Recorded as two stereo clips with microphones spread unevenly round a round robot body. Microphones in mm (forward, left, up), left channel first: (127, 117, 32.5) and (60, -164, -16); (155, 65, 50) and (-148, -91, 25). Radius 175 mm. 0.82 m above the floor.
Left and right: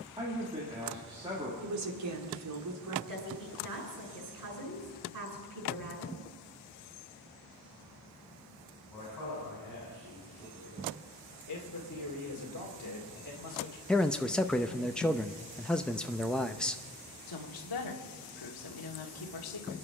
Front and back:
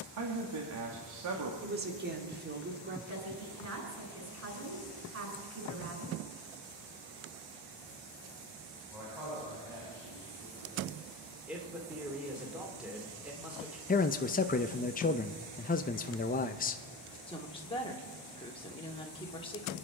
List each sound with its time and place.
0.2 s a man speaking: straight behind, 2.0 m
1.6 s a woman speaking: 95° right, 2.5 m
3.1 s a woman speaking: 105° right, 9 m
8.9 s a man speaking: 125° left, 7.5 m
11.5 s a man speaking: 120° left, 3 m
13.9 s a man speaking: 25° right, 0.6 m
17.3 s a woman speaking: 105° left, 2 m